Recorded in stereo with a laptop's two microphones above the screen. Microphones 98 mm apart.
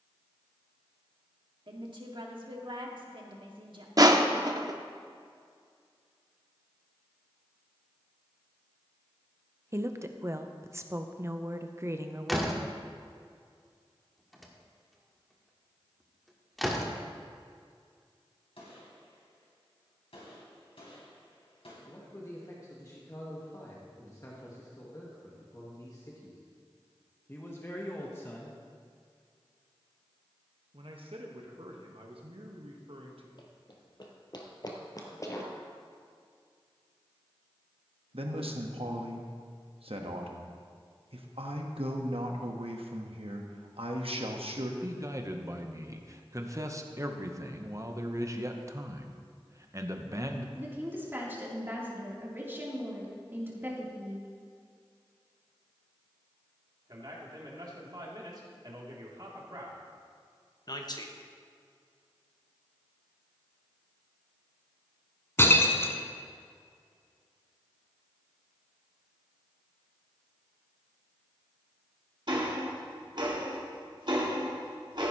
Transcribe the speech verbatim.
Then the two brothers were glad to send a messenger. He looked at Will, but spoke no word of greeting or welcome. What were the effects of the Chicago fire and the San Francisco earthquake upon these cities? He was very old, son. When I said it would hurt him, I was merely referring to... Then listen, Pauline, said Autumn. If I go not away from here, I shall surely be guided by me. Confess everything while there is yet time, and abandon... The king dispatched as ambassador a rich young lord named Bécafigue. Come back with him in less than five minutes, and we'll give you half a crown. Ninety.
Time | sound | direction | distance
1.7 | a woman speaking | 55° right (ahead or behind) | 1.9 m
4.0 | crushing | 40° right (ahead or behind) | 0.7 m
9.7 | a woman speaking | 30° right (ahead or behind) | 0.6 m
12.3 | a door slam | centre (ahead or behind) | 1.5 m
18.6 | a gunshot | 80° left | 3.5 m
21.9 | a man speaking | 35° left (ahead or behind) | 1.3 m
27.3 | a man speaking | 25° left (ahead or behind) | 0.9 m
30.7 | a man speaking | 70° right (ahead or behind) | 1.2 m
33.4 | running footsteps | 50° left (ahead or behind) | 1.9 m
38.1 | a man speaking | 75° right (ahead or behind) | 1.1 m
44.8 | a man speaking | 35° right (ahead or behind) | 0.7 m
50.5 | a woman speaking | 20° right (ahead or behind) | 3 m
56.9 | a man speaking | 45° right (ahead or behind) | 2.5 m
60.7 | a man speaking | 45° left (ahead or behind) | 1.0 m
65.4 | breaking glass | 25° left (ahead or behind) | 1.0 m
72.3 | ticking | 50° right (ahead or behind) | 1.2 m